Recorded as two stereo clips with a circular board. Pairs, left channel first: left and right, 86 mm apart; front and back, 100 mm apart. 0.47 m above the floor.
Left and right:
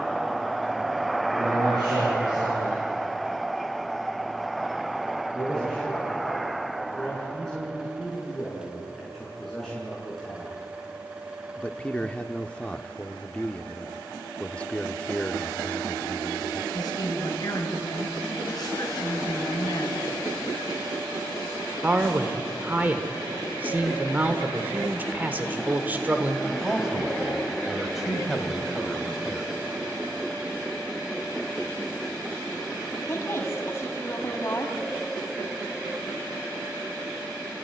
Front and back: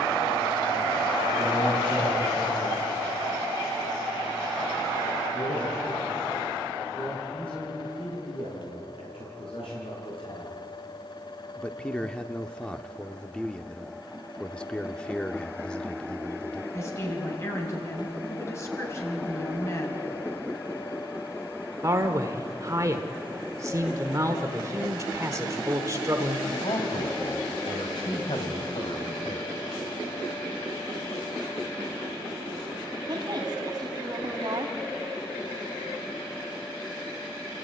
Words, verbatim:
Evet. Well, he was able to feed the elephant and took possession of the town. But Peter had no thought for the beauty of it, for the spirit of fear he had. As being inherent in him, the description of him inadequate. Far away, high up, seemed the mouth of a huge passage full of struggling people. All people that are too heavily covered with dirt. Make haste as you see what there are.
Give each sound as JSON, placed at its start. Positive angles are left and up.
{"t": 1.3, "sound": "a man speaking", "azimuth_deg": -55, "distance_m": 8.5}
{"t": 5.3, "sound": "a man speaking", "azimuth_deg": 5, "distance_m": 6.0}
{"t": 11.6, "sound": "a man speaking", "azimuth_deg": 55, "distance_m": 0.7}
{"t": 16.7, "sound": "a woman speaking", "azimuth_deg": 55, "distance_m": 4.0}
{"t": 21.8, "sound": "a man speaking", "azimuth_deg": -145, "distance_m": 1.6}
{"t": 26.5, "sound": "a man speaking", "azimuth_deg": -5, "distance_m": 3.0}
{"t": 33.1, "sound": "a woman speaking", "azimuth_deg": 145, "distance_m": 4.0}